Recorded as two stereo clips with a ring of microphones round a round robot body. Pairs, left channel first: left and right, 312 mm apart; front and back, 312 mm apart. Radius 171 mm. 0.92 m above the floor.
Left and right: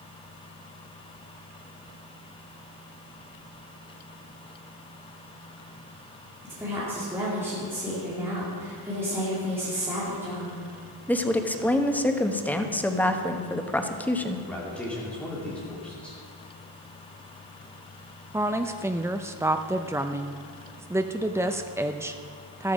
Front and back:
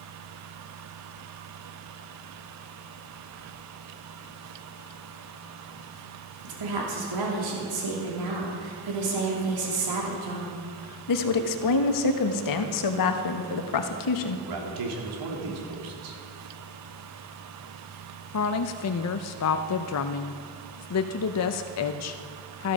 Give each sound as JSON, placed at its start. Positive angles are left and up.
{"t": 6.4, "sound": "a woman speaking", "azimuth_deg": -175, "distance_m": 3.0}
{"t": 11.1, "sound": "a woman speaking", "azimuth_deg": 5, "distance_m": 1.2}
{"t": 14.5, "sound": "a man speaking", "azimuth_deg": 175, "distance_m": 2.5}
{"t": 18.3, "sound": "a woman speaking", "azimuth_deg": -10, "distance_m": 0.6}